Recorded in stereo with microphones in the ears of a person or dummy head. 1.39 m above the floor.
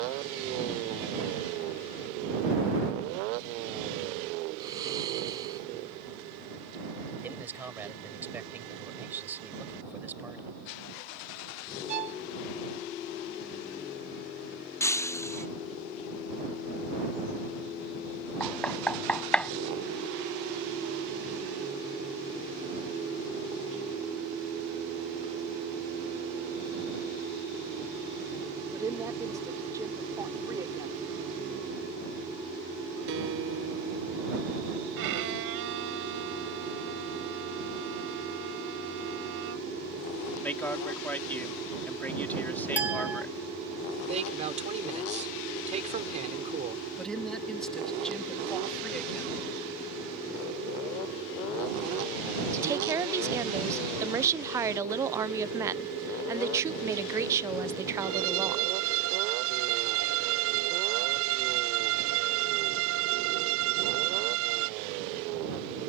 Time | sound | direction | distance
4.6 | snoring | 25° right (ahead or behind) | ?
7.2 | a man speaking | 10° right (ahead or behind) | ?
11.9 | a violin | 40° right (ahead or behind) | ?
14.8 | breaking glass | 15° left (ahead or behind) | ?
18.4 | knocking | 10° left (ahead or behind) | ?
28.7 | a woman speaking | 15° right (ahead or behind) | ?
33.1 | a guitar | 65° right (ahead or behind) | ?
35.0 | a violin | 65° right (ahead or behind) | ?
40.4 | a man speaking | 15° left (ahead or behind) | ?
42.8 | a clink | 10° right (ahead or behind) | ?
44.1 | a man speaking | 30° right (ahead or behind) | ?
47.0 | a woman speaking | centre (ahead or behind) | ?
52.5 | a woman speaking | 20° right (ahead or behind) | ?
58.0 | a violin | 65° right (ahead or behind) | ?